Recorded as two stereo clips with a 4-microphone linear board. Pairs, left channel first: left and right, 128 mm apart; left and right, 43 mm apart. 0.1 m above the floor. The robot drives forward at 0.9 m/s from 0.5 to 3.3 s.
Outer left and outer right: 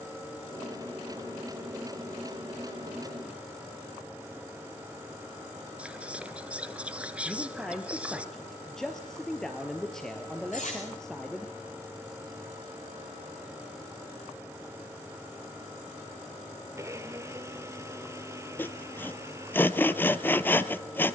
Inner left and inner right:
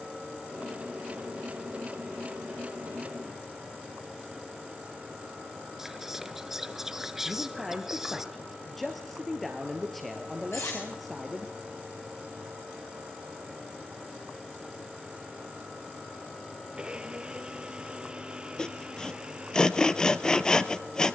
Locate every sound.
5.8 s whispering: 10° right (ahead or behind), 1.2 m
7.2 s a man speaking: 5° left (ahead or behind), 1.7 m
10.5 s cutlery clinking: 70° left (ahead or behind), 5.5 m
16.8 s a blender: 20° right (ahead or behind), 1.5 m
18.6 s sawing: 15° left (ahead or behind), 0.9 m